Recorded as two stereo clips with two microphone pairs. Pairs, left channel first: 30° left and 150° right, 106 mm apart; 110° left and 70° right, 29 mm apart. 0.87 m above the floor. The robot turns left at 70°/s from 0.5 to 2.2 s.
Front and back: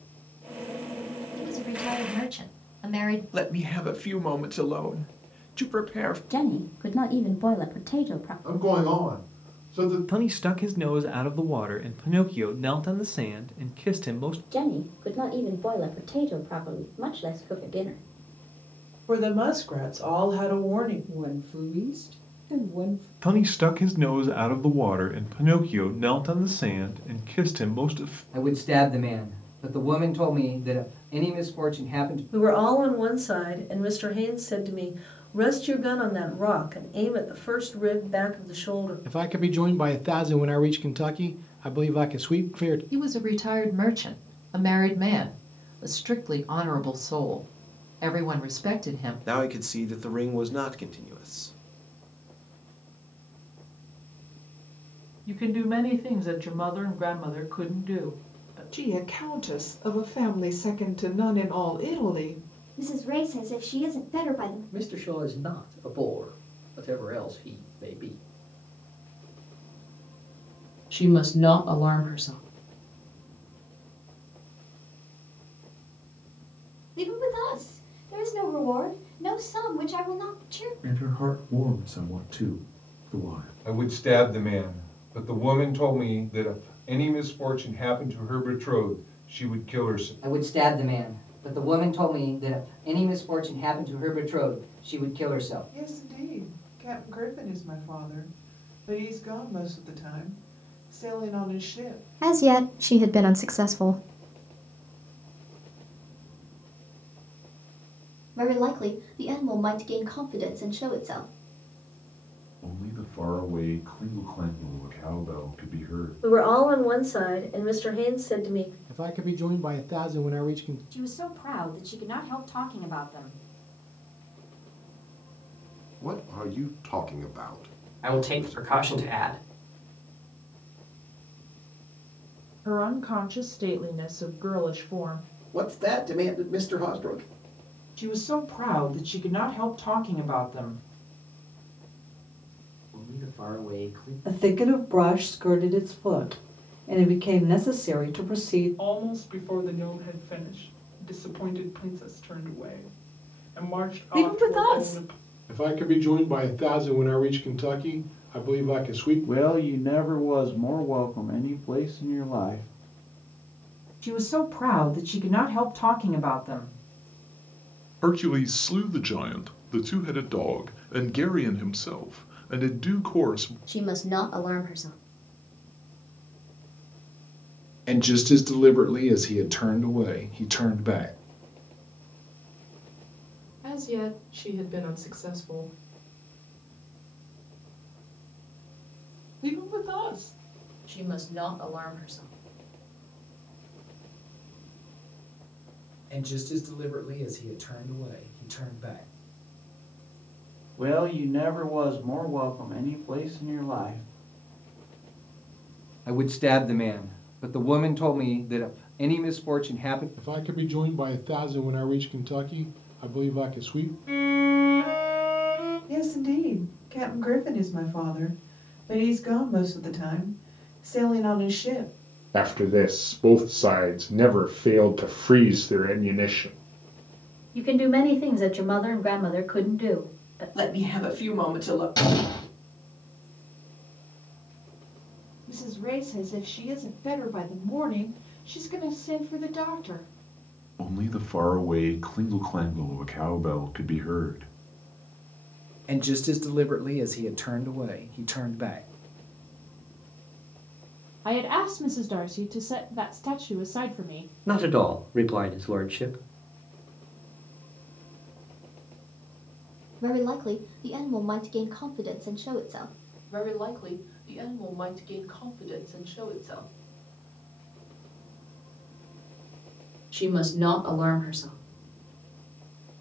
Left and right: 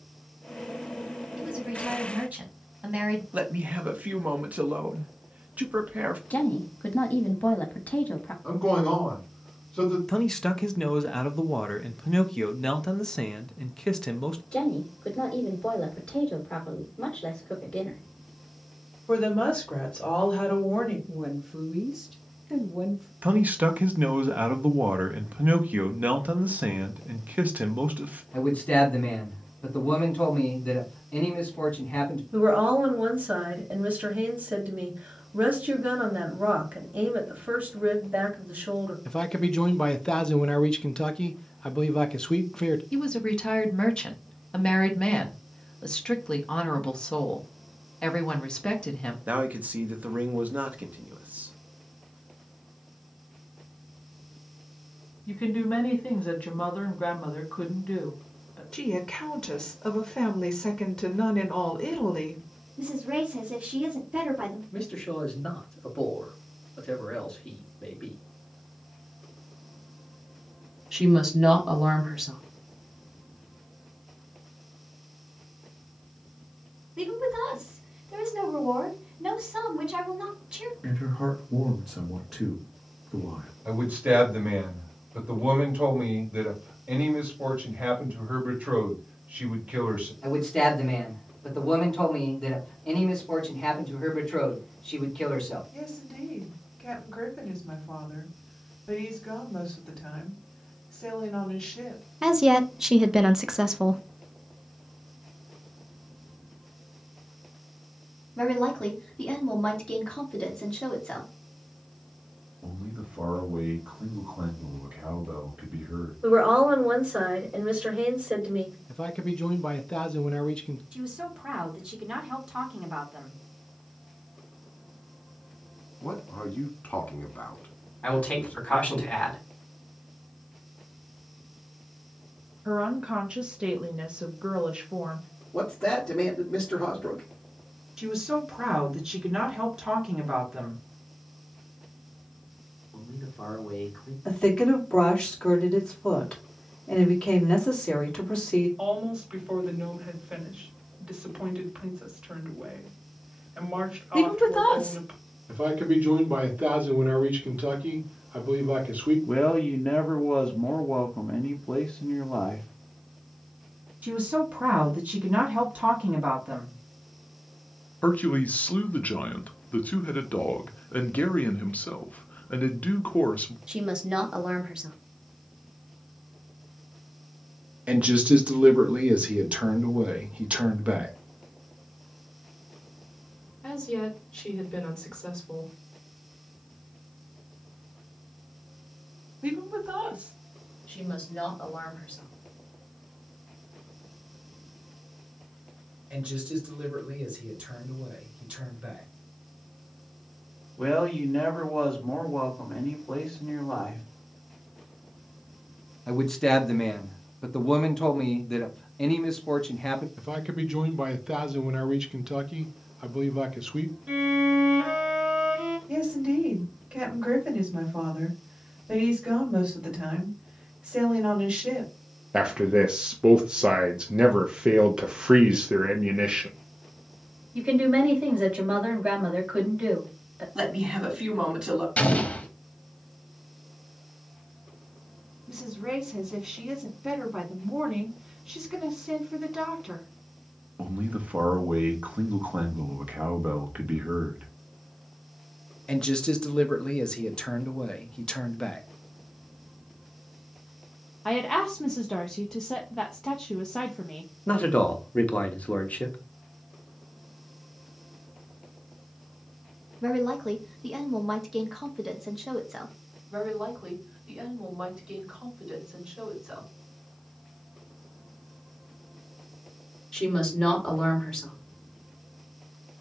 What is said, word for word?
He was a retired merchant, a married... Let me have a few moments alone to prepare... Jenny could not even boil a potato properly. I'm going on. So the... Sonny stuck his nose out of the water, and Pinocchio knelt on the sand and kissed him most... Jenny could not even boil a potato properly, much less cook a dinner. For the muskrats all had a warning, one for east and one for... Sonny stuck his nose out of the water, and Pinocchio knelt on the sand and kissed him most of... I would stab the man, but the woman told me that if any misfortune happened to... We were all on one side, and Mister Haynes said to me, rest your gun on that rock and aim at the first rib back of the shoulder. If I could be joined by a thousand when I reach Kentucky, I believe I could sweep clear. He was a retired merchant, a married man, a strictly honorable soul. Everyone respected him. Now I could see that the ring was not continuous. You can do many things that your mother and grandmother couldn't do. Gee, a countess of a family second to none in all Italy. Missus Ray says if she isn't better by them... Mister Shaw is not a bore, whatever else he may be. She must not alarm herself. Leave him with us. There is no reward, no sum which I will not cheer. And her heart warmed somewhat too, the while. I would stab the man, but the woman told me that if any misfortune happened to her betrothed, she would kill herself. I would stab the man. But the woman told me that if any misfortune happened to her betrothed, she would kill herself. Yes, indeed. Captain Griffin is my father, but he's gone most of the time, sailing on his ship. As yet, she had been unsuccessful. Very likely, the animal might gain confidence and show itself. Only the faraway clingle-clangle of a cowbell could be heard. We were all on one side, and Mister Haynes said to me, if I could be joined by a thousand when I reach... She was so proud that she could not help talking about them. What are you talking about? I will take the precaution to add. Her unconscious stateliness of girlish form. What's that? Demanded Mister Hosbrook. She was so proud that she could not help talking about them. Far away. A thicket of brush skirted its foot, and it became necessary to proceed. Almost before the gnome had finished, the disappointed princess turned away and marched off. Leave him with us. If I could be joined by a thousand when I reach Kentucky, I believe I could sweep. Well, you never was more welcome any place in your life. She was so proud that she could not help talking about them. Hercules slew the giant, the two-headed dog, and Geryon himself. And in due course... She must not alarm herself. And just as deliberately as he had turned away, he turned back. As yet, she had been unsuccessful. Leave him with us. She must not alarm herself. And just as deliberately as he had turned away, he turned back. Well, you never was more welcome any place in your life. I would stab the man, but the woman told me that if any misfortune happened... If I could be joined by a thousand when I reach Kentucky, I believe I could sweep. Yes, indeed. Captain Griffin is my father, but he's gone most of the time, sailing on his ship. After this, both sides never failed to freeze their ammunition. You can do many things that your mother and grandmother couldn't do. But let me have a few moments to look. Missus Ray says if she isn't better by the morning, she's going to send for the doctor. Only the faraway clingle-clangle of a cowbell could be heard. And just as deliberately as he had turned away, he turned back. I had asked Missus Darcy to set that statue aside for me. Not at all, replied his lordship. Very likely, the animal might gain confidence and show itself. Very likely, the animal might gain confidence and show itself. She must not alarm herself.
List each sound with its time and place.
1.4 s a woman speaking: 10° right, 1.7 m; by 3.2 s 65° right, 1.7 m
3.3 s a man speaking: 55° right, 0.8 m
6.3 s a woman speaking: 95° left, 1.0 m
8.4 s a man speaking: 175° right, 1.9 m
10.1 s a man speaking: 150° left, 0.5 m
14.5 s a woman speaking: 165° left, 2.5 m
19.1 s a woman speaking: 160° left, 2 m
21.1 s a woman speaking: 160° right, 0.8 m
23.2 s a man speaking: 75° right, 0.8 m
28.3 s a man speaking: 140° left, 1.9 m
32.3 s a woman speaking: 60° right, 1.7 m
39.0 s a man speaking: 135° left, 0.5 m
42.9 s a woman speaking: 165° left, 0.8 m
49.3 s a man speaking: 60° right, 0.9 m
55.3 s a woman speaking: 135° left, 1.7 m
58.7 s a woman speaking: 40° left, 0.8 m
62.8 s a woman speaking: 25° right, 2.0 m
64.7 s a man speaking: 165° left, 1.9 m
70.9 s a woman speaking: 5° left, 1.7 m
77.0 s a woman speaking: 10° right, 3.5 m
80.8 s a man speaking: 170° right, 1.2 m
83.7 s a man speaking: 40° right, 2.5 m
90.2 s a man speaking: 175° left, 2.5 m
95.7 s a woman speaking: straight behind, 3 m
102.2 s a woman speaking: 130° right, 0.5 m
108.4 s a woman speaking: 165° left, 1.9 m
112.6 s a man speaking: 40° right, 3 m
116.2 s a woman speaking: 25° right, 3 m
118.9 s a man speaking: 160° left, 0.6 m
120.9 s a woman speaking: 15° right, 1.7 m
126.0 s a man speaking: 120° left, 1.4 m
128.0 s a man speaking: 150° left, 2.5 m
132.7 s a woman speaking: 115° right, 0.8 m
135.5 s a man speaking: 175° left, 2 m
138.0 s a woman speaking: straight ahead, 2.5 m
142.9 s a man speaking: 165° left, 2 m
144.2 s a woman speaking: 170° left, 2 m
148.8 s a woman speaking: 20° right, 3 m
154.1 s a woman speaking: 140° left, 0.9 m
155.5 s a man speaking: 50° right, 1.4 m
159.3 s a man speaking: 60° left, 0.6 m
164.0 s a woman speaking: 40° right, 1.2 m
168.0 s a man speaking: 115° left, 0.7 m
173.7 s a woman speaking: 15° right, 0.9 m
177.9 s a man speaking: 55° right, 1.1 m
183.6 s a woman speaking: 170° left, 3 m
189.4 s a woman speaking: 110° right, 1.2 m
190.9 s a woman speaking: 150° left, 2.5 m
196.1 s a man speaking: 30° right, 3.5 m
200.8 s a man speaking: straight behind, 2 m
206.1 s a man speaking: 85° left, 0.7 m
210.2 s a man speaking: 140° right, 0.7 m
214.1 s a violin: 30° right, 2 m
215.9 s a woman speaking: 15° right, 3 m
222.3 s a man speaking: 130° right, 0.5 m
227.5 s a woman speaking: 35° right, 3 m
230.6 s a man speaking: 10° right, 3 m
232.0 s an explosion: 75° left, 0.8 m
235.5 s a woman speaking: 5° left, 1.9 m
240.8 s a man speaking: 50° right, 1.0 m
245.9 s a man speaking: 150° left, 0.7 m
251.2 s a woman speaking: 175° left, 0.6 m
254.5 s a man speaking: 135° left, 0.9 m
260.0 s a woman speaking: 155° right, 1.1 m
263.3 s a woman speaking: 15° right, 3 m
270.1 s a woman speaking: 175° left, 2.5 m